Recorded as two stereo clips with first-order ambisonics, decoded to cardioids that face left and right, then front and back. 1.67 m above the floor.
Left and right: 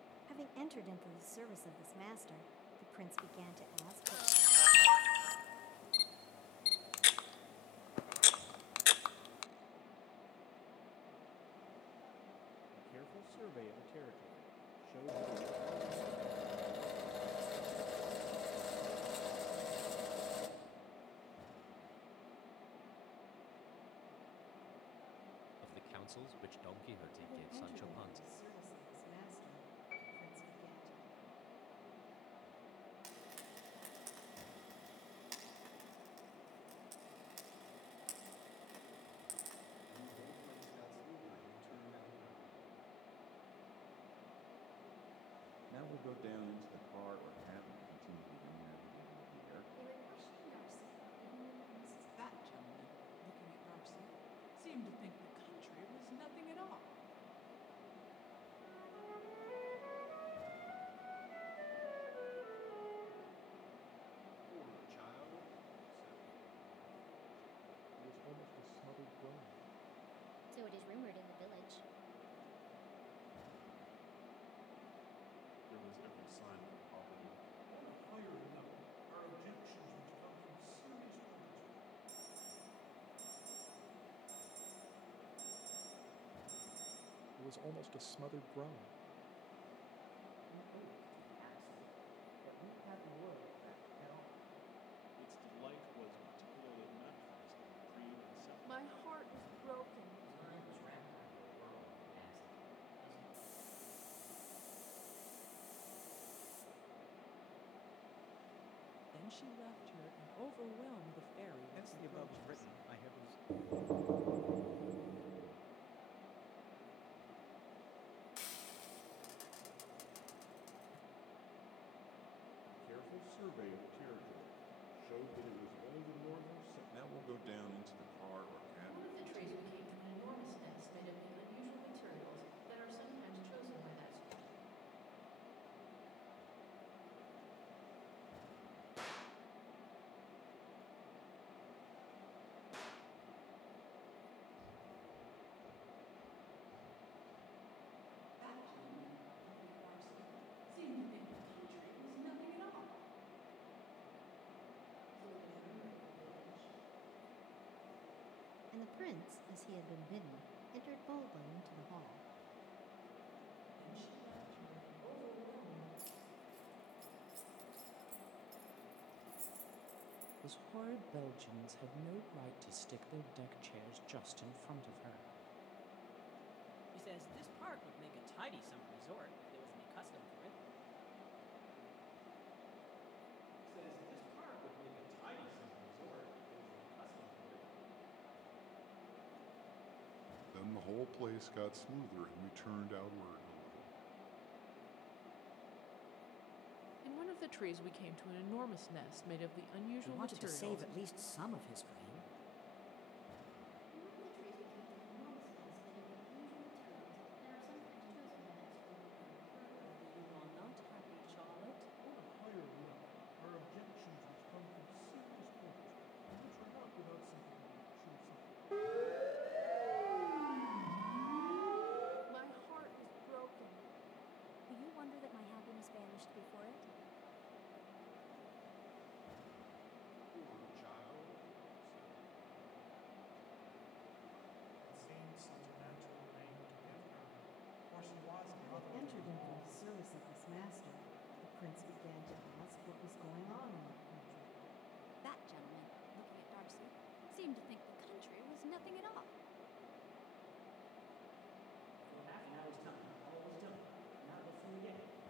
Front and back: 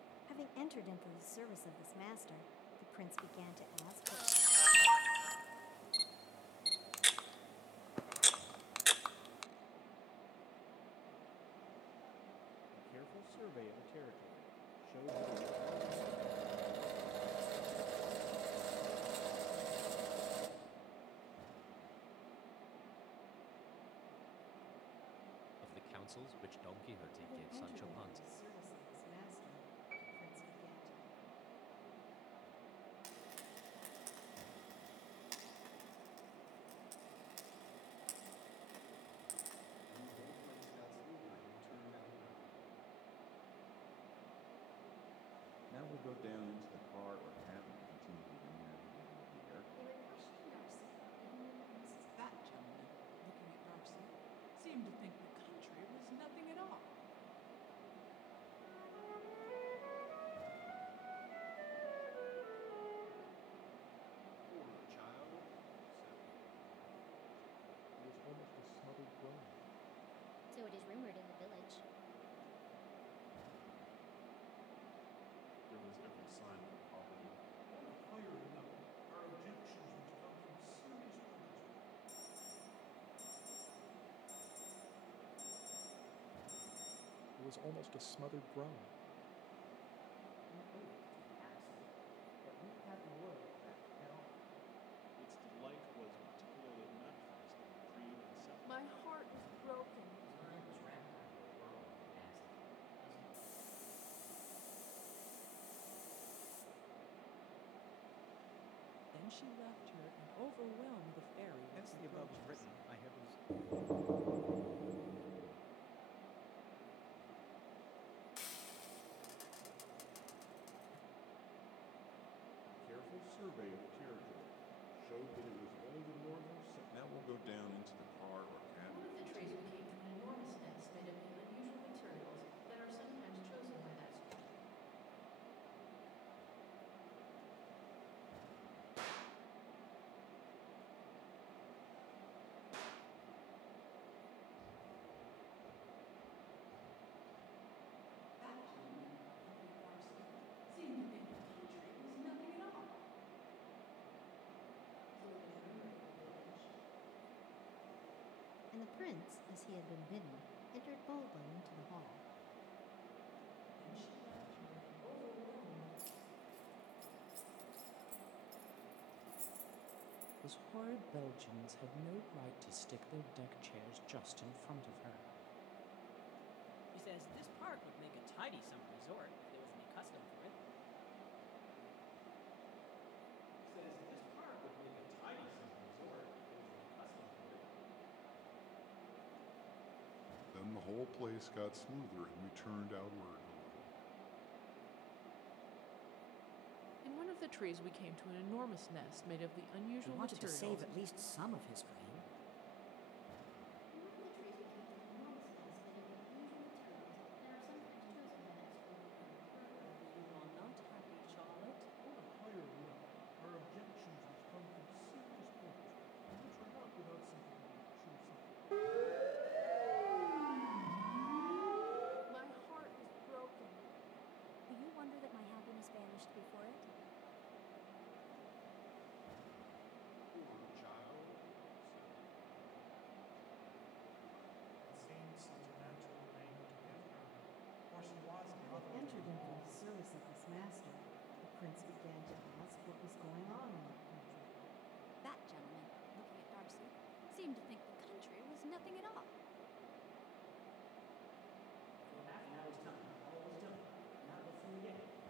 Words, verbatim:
Having entered into the service of this master, the prince began to ask what... A careful survey of the territory showed that... counsels which Don Quixote gave Sancho Panza. Now we'll go down into the car or cabin and continue to the here. They were questioning Darcy, and Missus That gentleman, looking at Darcy, seemed to think the country was nothing at all. Poor child, said he. It was almost a smothered groan. So it is rumored in the village. There was every sign of poverty. On a higher level, our objections would come from serious poverty. It was almost a smothered groan. Its delight was particularly manifest in the creed and sacrifice. My heart was broken. Time was wrapped up in the world as Then she left her and overwhelmed the fairy. Hence the above was written, I have his... survey of the territory showed that it was only the northern side. Now we'll go down into the car or cabin. One of the trees came from an enormous nest made of the unusual materials that are sometimes chosen by that species. That gentleman, Darcy, seemed to think the country was nothing at all. And the prince, as he had been bidden, entered boldly into the hall. And she left her overwhelmed. Those horrid Belgians had no right to stick their deck chairs just in front of her. He says this park would make a tidy summer resort if there was any custom for it. He says this park would make a tidy summer resort if there was any custom for it. Then the whole place got smoother and we turned outward a little. In one of the trees we came to an enormous nest made of the unusual materials. He wanted to save at least some of his grain. Before it? Poor child, it seemed such a natural name to give her, for she was having entered into the service of his master. The prince began to ask what was going on in that country. That gentleman, looking at Darcy, seemed to think the country was nothing at all. For half an hour's time, all was done. Not before again.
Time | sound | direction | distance
0.3 | a woman speaking | 15° right | 0.7 m
3.2 | a camera shutter | 90° left | 0.5 m
12.7 | a man speaking | 35° left | 0.7 m
15.1 | a drill | 150° left | 2 m
25.6 | a man speaking | 85° left | 0.6 m
27.2 | a woman speaking | 65° left | 2.5 m
29.9 | a piano | 125° left | 3 m
33.0 | frying | 145° right | 4 m
39.9 | a man speaking | 45° left | 3 m
45.7 | a man speaking | 120° right | 1.3 m
49.8 | a woman speaking | 135° right | 4 m
52.2 | a woman speaking | 160° left | 2.0 m
58.6 | a flute | 155° right | 4.5 m
64.5 | a man speaking | 165° left | 3.5 m
68.0 | a man speaking | 35° right | 0.8 m
70.5 | a woman speaking | 115° right | 0.5 m
75.7 | a man speaking | 60° left | 2.5 m
77.7 | a man speaking | 110° right | 6.5 m
82.1 | an alarm | 85° right | 7 m
87.4 | a man speaking | 150° right | 0.5 m
90.5 | a man speaking | 80° right | 2 m
95.2 | a man speaking | 105° left | 1.7 m
98.7 | a woman speaking | 30° right | 1.1 m
100.2 | a man speaking | 130° right | 8.5 m
103.3 | a hiss | 20° left | 3 m
109.1 | a woman speaking | 170° left | 0.7 m
111.8 | a man speaking | 85° left | 0.6 m
113.5 | knocking | 115° right | 0.6 m
118.4 | frying | 55° left | 1.6 m
122.7 | a man speaking | 95° left | 1.8 m
126.9 | a man speaking | 25° right | 1.6 m
128.8 | a woman speaking | 85° right | 6.5 m
134.3 | a microwave | 105° left | 4 m
139.0 | a gunshot | 175° left | 0.5 m
144.6 | breathing | 120° right | 5 m
148.4 | a woman speaking | 80° right | 5.5 m
155.2 | a woman speaking | 20° right | 5 m
158.7 | a woman speaking | 50° right | 1.0 m
163.8 | a woman speaking | 70° right | 6.5 m
166.0 | keys jangling | 150° right | 5 m
170.4 | a woman speaking | 140° right | 0.8 m
176.9 | a man speaking | 5° right | 1.1 m
183.6 | a man speaking | 15° right | 4 m
190.5 | a man speaking | 80° right | 0.8 m
197.0 | a woman speaking | 130° left | 0.6 m
200.1 | a woman speaking | 155° left | 0.9 m
203.9 | a woman speaking | 5° left | 5 m
210.0 | a woman speaking | 155° right | 2.5 m
212.0 | a man speaking | 95° left | 1.7 m
218.7 | a siren | 175° right | 3.5 m
222.3 | a woman speaking | 100° right | 1.2 m
224.7 | a woman speaking | 150° left | 0.6 m
230.3 | a man speaking | 10° left | 3.5 m
234.8 | a man speaking | 100° left | 4 m
238.6 | a woman speaking | 140° left | 1.8 m
245.2 | a woman speaking | 85° left | 0.5 m
252.0 | a man speaking | 120° right | 3.5 m